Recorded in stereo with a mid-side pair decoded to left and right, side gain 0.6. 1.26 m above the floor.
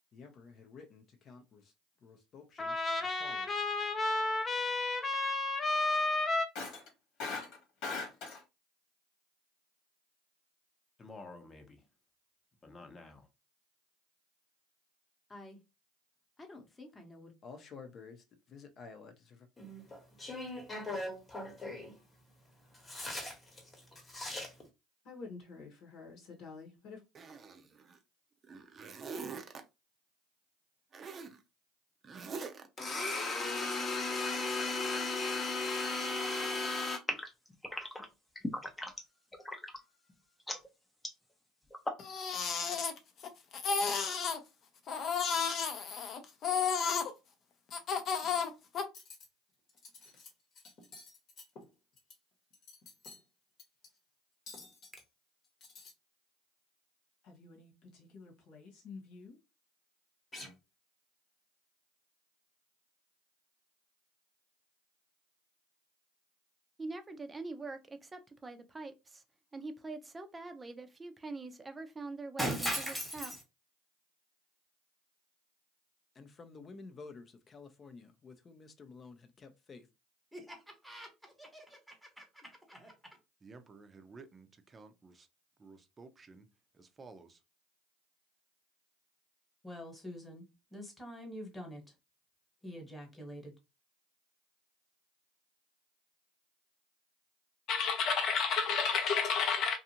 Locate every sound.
0.1 s a man speaking: 45° left, 0.6 m
2.6 s a trumpet: 30° left, 0.6 m
6.5 s breaking glass: 70° left, 1.3 m
11.0 s a man speaking: 25° left, 0.8 m
15.3 s a woman speaking: 20° left, 0.9 m
17.4 s a man speaking: 50° left, 0.7 m
19.6 s chewing: 25° left, 1.1 m
25.1 s a woman speaking: 65° left, 1.0 m
27.1 s a zipper: 35° right, 0.5 m
32.8 s a blender: 30° left, 0.8 m
37.1 s a gasp: 10° left, 0.6 m
42.0 s a baby crying: 50° left, 0.6 m
48.9 s cutlery clinking: 55° left, 1.1 m
54.9 s a finger snap: 10° right, 0.8 m
57.2 s a woman speaking: 65° left, 1.2 m
60.3 s a guitar: 25° left, 1.1 m
66.8 s a woman speaking: 15° right, 0.5 m
72.4 s breaking glass: 5° left, 1.3 m
76.2 s a man speaking: 35° left, 0.5 m
80.3 s laughter: 5° right, 1.2 m
83.4 s a man speaking: 25° right, 0.6 m
89.6 s a woman speaking: 10° left, 1.3 m
97.7 s typing on a keyboard: 55° left, 0.6 m